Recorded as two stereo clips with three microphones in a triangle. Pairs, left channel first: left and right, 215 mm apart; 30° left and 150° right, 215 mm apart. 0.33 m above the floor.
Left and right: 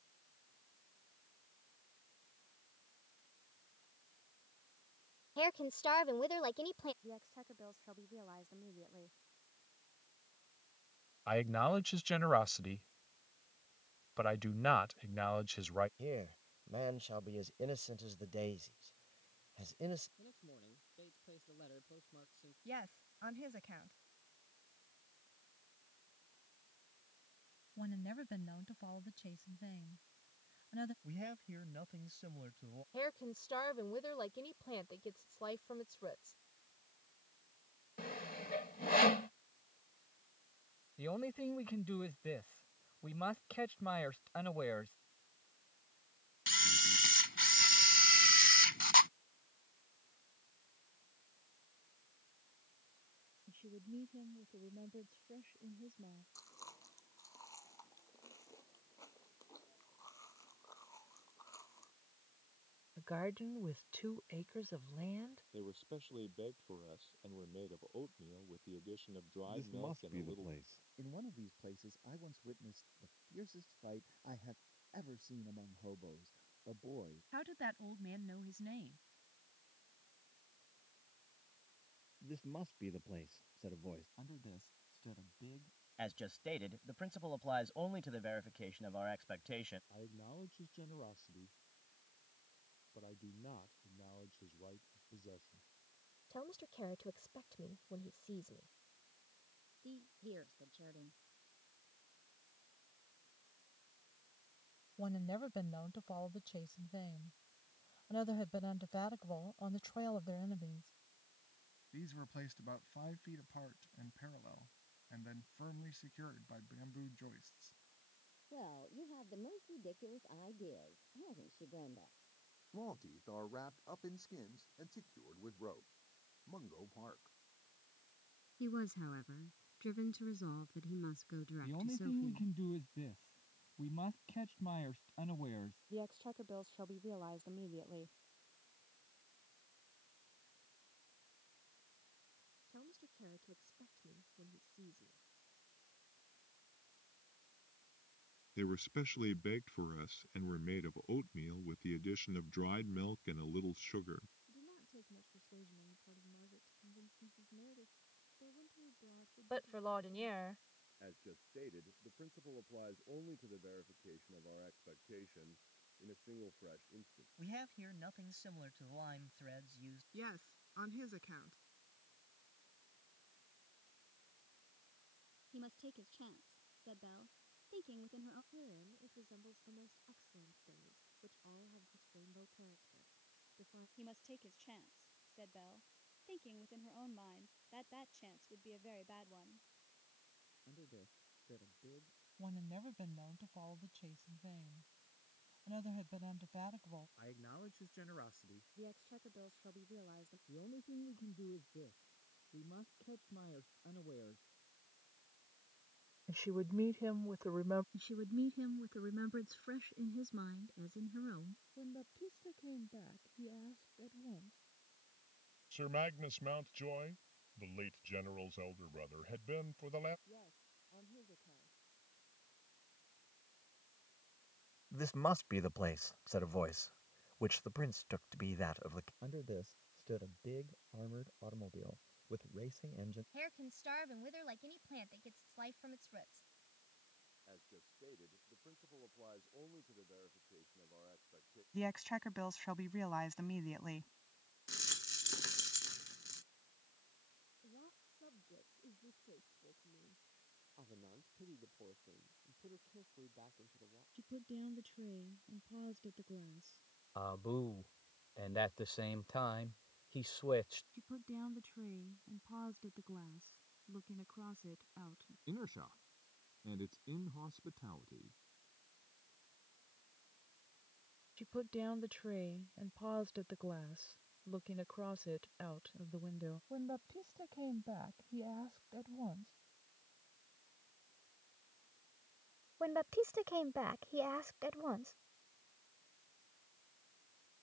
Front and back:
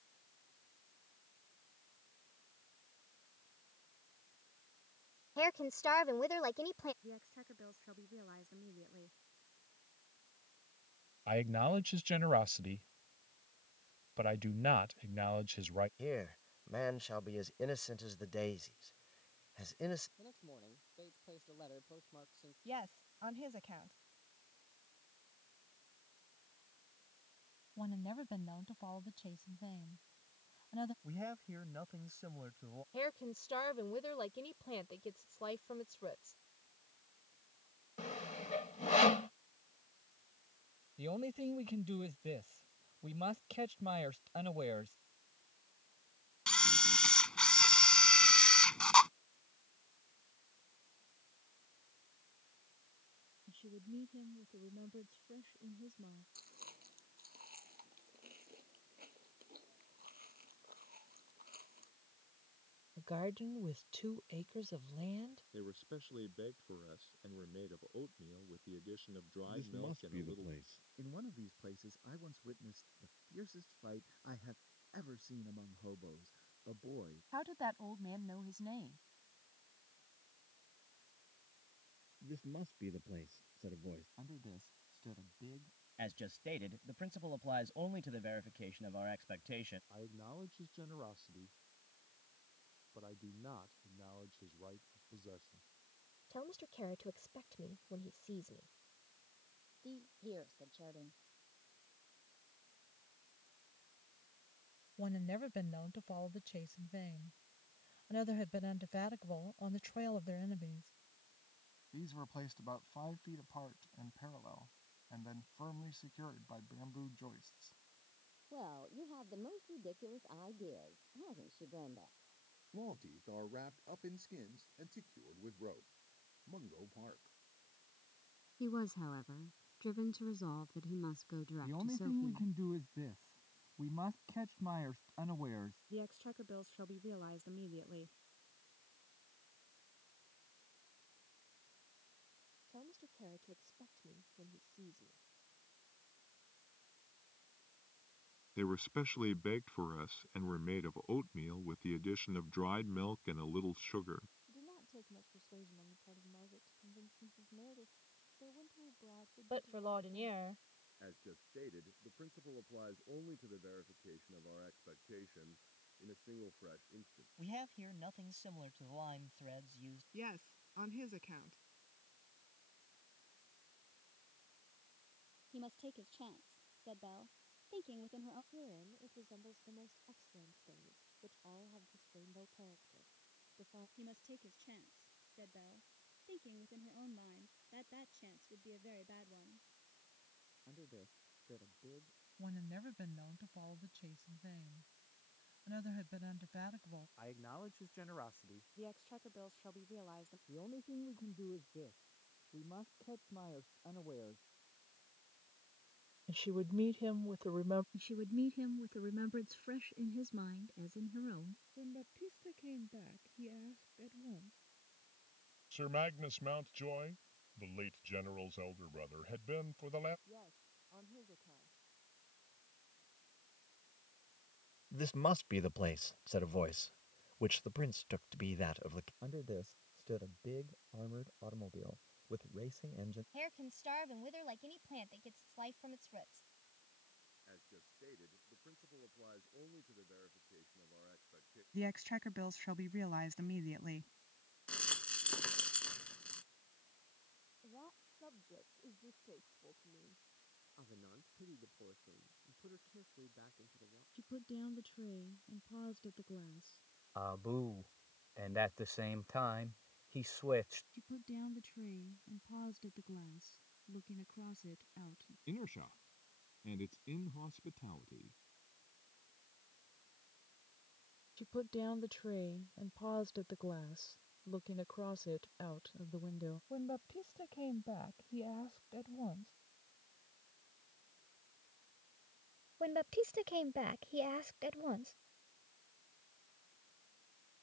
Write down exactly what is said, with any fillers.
Hair can starve and wither like any plant. The Exchequer bills shall be realized immediately. I acknowledge his generosity, but I do not acknowledge his right. Here, man shall be as innocent as the daisies. As innocent. The next morning, Bates placed a letter postmarked Saint Yes, on his account. One had never been known to follow the chase in vain. Another. We have here nothing similar to the. Hair can starve and wither like any plant that gets its life from its roots. The only thing we can do is this. We must catch Myers unawares. She would meet him with the remembrance fresh in his mind. A garden with two acres of land? They were specially baked for us and were made of oatmeal with the addition of dried this milk must and be a little... the place. In one of these places, I once witnessed the fiercest fight I have ever seen among hobos. A boy. How did that old man know his name? This must be the place, said a voice. Under this stood a big... As just stated, the principle applies only to the verification of our expectation. I acknowledge his generosity, but I do not acknowledge his right of possession. Tell Mister Kara to expect me when he sees me. See here, said Sheridan. One had never been known to follow the chase in vain. Another had been indefatigable on the trail of their enemies. These were placed about five feet apart and parallel, and then firmly secured by bamboo joists. Well, you have the most ridiculous ideas, hasn't she, Brenda? Small teeth are wrapped up in skins and secured with rope. Mungo Park. He was, however, driven to resolve that he must go direct to Sophie. The only thing we can do is this. We must catch Myers unawares. The Exchequer bills shall be realized immediately. Tell Mister Kara to expect me when he sees me. They were specially baked for us and were made of oatmeal with the addition of dried milk and a little sugar. It did not take much persuasion on the part of Margaret to convince Missus Meredith that a winter abroad would But for Laudonniere. As just stated, the principle applies only to the verification of our expectation in a single fresh instance. We have here nothing similar to the lime threads used. Yes, on his account. He must take his chance, said Belle, thinking within her own. Herein it resembles the most excellent things, which all have this rainbow character. Define he must take his chance, said Belle, thinking within her own mind that that chance would be a very bad one. Under this stood a big... One had never been known to follow the chase in vain. Another had been indefatigable. I acknowledge his generosity. The Exchequer bills shall be realized. The only thing we can do is this. We must catch Myers unawares. And she would meet him with a remem- She would meet him with a remembrance fresh in his mind as in her own. When Baptista came back, he asked at once. Sir Magnus Mountjoy, the late general's elder brother, had been for the last... Yes, on his account. This must be the place, said a voice, which the prince took to be that of the... Under this stood a big, armored automobile with racing engine. Hair can starve and wither like any plant that gets its life from its roots. As just stated, the principle applies only to the verification of our expectations. The Exchequer bills shall be realized immediately. That subject is distasteful to me. Avenant pitied the poor thing and put her carefully back into the water. She put down the tray and paused at the glass. Ah, boo. And at the same time, he switched. She put down the tray and paused at the glass, looking across it out. Inner shop, and its inhospitality. She put down the tray and paused at the glass, looking across it out of the window. When Baptista came back, he asked at once. When Baptista came back, he asked at once.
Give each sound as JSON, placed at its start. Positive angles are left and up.
{"t": 5.4, "sound": "a woman speaking", "azimuth_deg": 80}
{"t": 7.0, "sound": "a woman speaking", "azimuth_deg": -160}
{"t": 11.3, "sound": "a man speaking", "azimuth_deg": 180}
{"t": 16.0, "sound": "a man speaking", "azimuth_deg": -60}
{"t": 20.2, "sound": "a man speaking", "azimuth_deg": 105}
{"t": 22.6, "sound": "a woman speaking", "azimuth_deg": -95}
{"t": 27.8, "sound": "a woman speaking", "azimuth_deg": 90}
{"t": 31.0, "sound": "a man speaking", "azimuth_deg": -75}
{"t": 32.9, "sound": "a woman speaking", "azimuth_deg": 55}
{"t": 38.0, "sound": "sawing", "azimuth_deg": 70}
{"t": 41.0, "sound": "a man speaking", "azimuth_deg": 170}
{"t": 46.5, "sound": "a camera shutter", "azimuth_deg": 115}
{"t": 53.5, "sound": "a woman speaking", "azimuth_deg": -135}
{"t": 56.4, "sound": "chewing", "azimuth_deg": 165}
{"t": 63.0, "sound": "a woman speaking", "azimuth_deg": -160}
{"t": 65.5, "sound": "a man speaking", "azimuth_deg": -150}
{"t": 69.5, "sound": "a man speaking", "azimuth_deg": -165}
{"t": 71.0, "sound": "a man speaking", "azimuth_deg": -140}
{"t": 77.3, "sound": "a woman speaking", "azimuth_deg": -80}
{"t": 82.2, "sound": "a man speaking", "azimuth_deg": -175}
{"t": 84.2, "sound": "a man speaking", "azimuth_deg": 150}
{"t": 86.0, "sound": "a man speaking", "azimuth_deg": -175}
{"t": 89.9, "sound": "a man speaking", "azimuth_deg": 145}
{"t": 96.3, "sound": "a woman speaking", "azimuth_deg": 55}
{"t": 99.8, "sound": "a woman speaking", "azimuth_deg": -80}
{"t": 105.0, "sound": "a woman speaking", "azimuth_deg": 35}
{"t": 111.9, "sound": "a man speaking", "azimuth_deg": 95}
{"t": 118.5, "sound": "a woman speaking", "azimuth_deg": 145}
{"t": 122.7, "sound": "a man speaking", "azimuth_deg": 165}
{"t": 128.6, "sound": "a woman speaking", "azimuth_deg": 100}
{"t": 131.6, "sound": "a man speaking", "azimuth_deg": 135}
{"t": 135.9, "sound": "a woman speaking", "azimuth_deg": -160}
{"t": 142.7, "sound": "a woman speaking", "azimuth_deg": -95}
{"t": 148.6, "sound": "a man speaking", "azimuth_deg": 115}
{"t": 154.5, "sound": "a woman speaking", "azimuth_deg": 100}
{"t": 159.5, "sound": "a woman speaking", "azimuth_deg": 180}
{"t": 161.0, "sound": "a man speaking", "azimuth_deg": -130}
{"t": 167.4, "sound": "a man speaking", "azimuth_deg": -100}
{"t": 170.1, "sound": "a woman speaking", "azimuth_deg": -100}
{"t": 175.5, "sound": "a woman speaking", "azimuth_deg": -85}
{"t": 178.5, "sound": "a woman speaking", "azimuth_deg": -90}
{"t": 184.0, "sound": "a woman speaking", "azimuth_deg": 180}
{"t": 190.7, "sound": "a man speaking", "azimuth_deg": 130}
{"t": 192.4, "sound": "a woman speaking", "azimuth_deg": -140}
{"t": 197.2, "sound": "a man speaking", "azimuth_deg": 110}
{"t": 198.8, "sound": "a woman speaking", "azimuth_deg": -60}
{"t": 200.5, "sound": "a man speaking", "azimuth_deg": 105}
{"t": 206.3, "sound": "a woman speaking", "azimuth_deg": -150}
{"t": 207.9, "sound": "a woman speaking", "azimuth_deg": -110}
{"t": 211.8, "sound": "a woman speaking", "azimuth_deg": 160}
{"t": 215.7, "sound": "a man speaking", "azimuth_deg": -115}
{"t": 220.3, "sound": "a woman speaking", "azimuth_deg": 140}
{"t": 224.9, "sound": "a man speaking", "azimuth_deg": 20}
{"t": 229.2, "sound": "a man speaking", "azimuth_deg": -115}
{"t": 233.3, "sound": "a woman speaking", "azimuth_deg": -105}
{"t": 237.5, "sound": "a man speaking", "azimuth_deg": -160}
{"t": 241.7, "sound": "a woman speaking", "azimuth_deg": 180}
{"t": 244.7, "sound": "a rattle", "azimuth_deg": 115}
{"t": 247.6, "sound": "a woman speaking", "azimuth_deg": 115}
{"t": 250.8, "sound": "a man speaking", "azimuth_deg": -145}
{"t": 254.2, "sound": "a woman speaking", "azimuth_deg": -35}
{"t": 257.1, "sound": "a man speaking", "azimuth_deg": 145}
{"t": 260.9, "sound": "a woman speaking", "azimuth_deg": -10}
{"t": 265.5, "sound": "a man speaking", "azimuth_deg": -20}
{"t": 271.4, "sound": "a woman speaking", "azimuth_deg": -15}
{"t": 276.7, "sound": "a woman speaking", "azimuth_deg": -30}
{"t": 282.8, "sound": "a woman speaking", "azimuth_deg": -160}